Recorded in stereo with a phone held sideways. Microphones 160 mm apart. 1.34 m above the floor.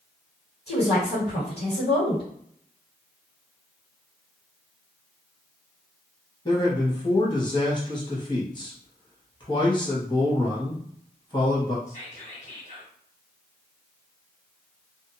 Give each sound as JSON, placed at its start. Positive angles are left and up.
{"t": 0.7, "sound": "a woman speaking", "side_deg": 85, "distance_m": 1.8}
{"t": 6.5, "sound": "a man speaking", "side_deg": 25, "distance_m": 1.1}
{"t": 11.9, "sound": "whispering", "side_deg": 45, "distance_m": 1.1}